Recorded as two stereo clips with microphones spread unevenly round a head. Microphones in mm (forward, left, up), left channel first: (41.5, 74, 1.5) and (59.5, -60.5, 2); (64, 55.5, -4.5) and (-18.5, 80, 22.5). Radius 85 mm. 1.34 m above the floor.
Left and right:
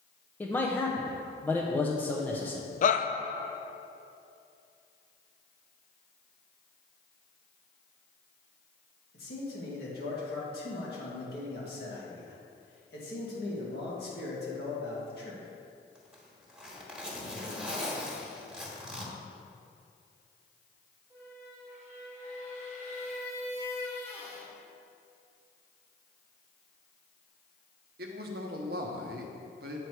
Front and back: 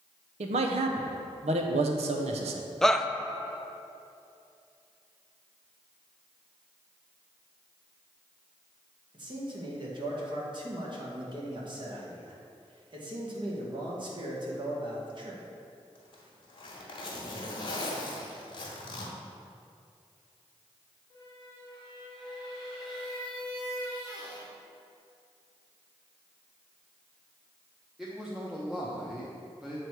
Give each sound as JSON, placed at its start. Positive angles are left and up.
{"t": 0.4, "sound": "a man speaking", "azimuth_deg": 180, "distance_m": 0.5}
{"t": 2.8, "sound": "a shout", "azimuth_deg": 65, "distance_m": 0.5}
{"t": 9.1, "sound": "a man speaking", "azimuth_deg": 130, "distance_m": 1.7}
{"t": 15.9, "sound": "a zipper", "azimuth_deg": -5, "distance_m": 1.2}
{"t": 21.1, "sound": "a squeak", "azimuth_deg": -170, "distance_m": 1.4}
{"t": 28.0, "sound": "a man speaking", "azimuth_deg": -105, "distance_m": 0.7}